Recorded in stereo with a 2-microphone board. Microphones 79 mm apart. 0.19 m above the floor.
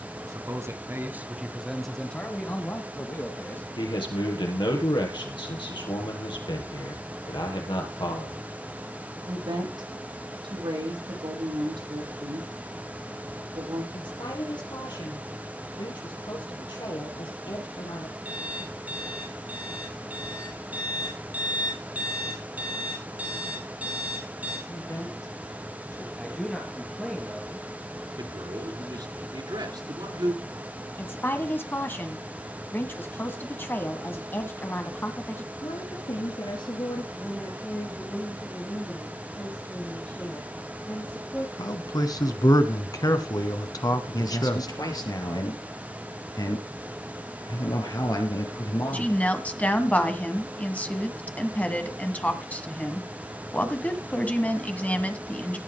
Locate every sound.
0.2 s a man speaking: 40° right (ahead or behind), 1.8 m; by 3.7 s 40° left (ahead or behind), 2.5 m
3.8 s a man speaking: 75° left (ahead or behind), 4.5 m
9.3 s a woman speaking: 70° right (ahead or behind), 8 m
13.9 s a woman speaking: 70° left (ahead or behind), 6 m
18.2 s an alarm clock: 20° right (ahead or behind), 3.5 m
24.7 s a woman speaking: 40° left (ahead or behind), 4 m
26.2 s a man speaking: centre (ahead or behind), 5.5 m
28.2 s a man speaking: 60° right (ahead or behind), 3 m
31.0 s a woman speaking: 25° left (ahead or behind), 1.3 m
35.6 s a woman speaking: 60° left (ahead or behind), 3.5 m
37.2 s a woman speaking: 20° left (ahead or behind), 4.5 m
41.6 s a man speaking: 50° left (ahead or behind), 1.6 m
44.1 s a man speaking: 55° left (ahead or behind), 4 m
48.9 s a woman speaking: 20° left (ahead or behind), 1.7 m